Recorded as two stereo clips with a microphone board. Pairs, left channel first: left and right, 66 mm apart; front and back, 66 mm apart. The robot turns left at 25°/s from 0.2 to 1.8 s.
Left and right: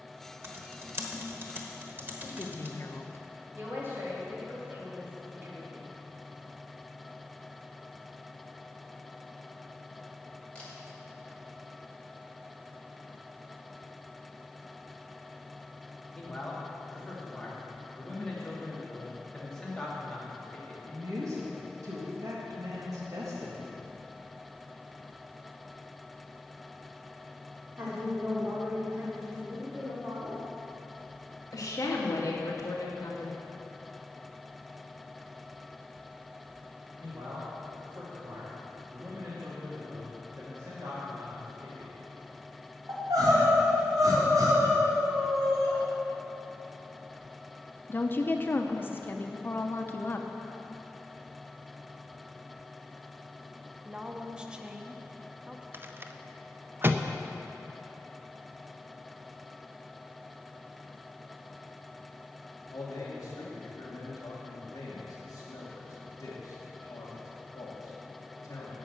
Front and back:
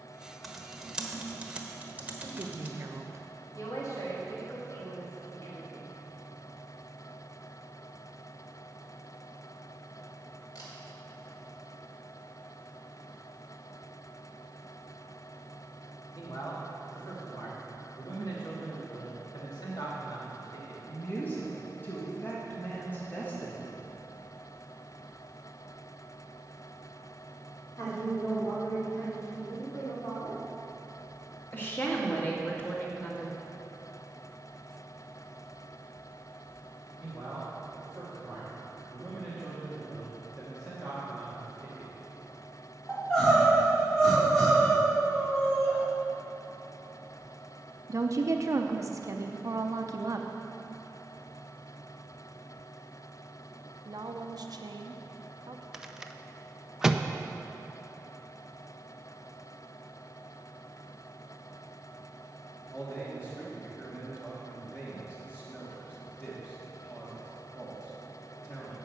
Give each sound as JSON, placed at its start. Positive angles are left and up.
{"t": 0.4, "sound": "typing on a keyboard", "azimuth_deg": -90, "distance_m": 1.2}
{"t": 2.2, "sound": "a woman speaking", "azimuth_deg": 135, "distance_m": 0.9}
{"t": 3.5, "sound": "a woman speaking", "azimuth_deg": -35, "distance_m": 2.5}
{"t": 10.6, "sound": "a camera shutter", "azimuth_deg": 20, "distance_m": 2.5}
{"t": 16.1, "sound": "a man speaking", "azimuth_deg": 10, "distance_m": 2.5}
{"t": 20.9, "sound": "a woman speaking", "azimuth_deg": -60, "distance_m": 1.5}
{"t": 27.8, "sound": "a woman speaking", "azimuth_deg": -40, "distance_m": 3.5}
{"t": 31.5, "sound": "a woman speaking", "azimuth_deg": 60, "distance_m": 1.8}
{"t": 37.0, "sound": "a man speaking", "azimuth_deg": -100, "distance_m": 2.0}
{"t": 42.9, "sound": "crying", "azimuth_deg": -80, "distance_m": 3.5}
{"t": 47.9, "sound": "a woman speaking", "azimuth_deg": 145, "distance_m": 0.6}
{"t": 53.9, "sound": "a woman speaking", "azimuth_deg": -165, "distance_m": 0.8}
{"t": 55.7, "sound": "a rattle", "azimuth_deg": -105, "distance_m": 0.5}
{"t": 62.7, "sound": "a man speaking", "azimuth_deg": 55, "distance_m": 1.9}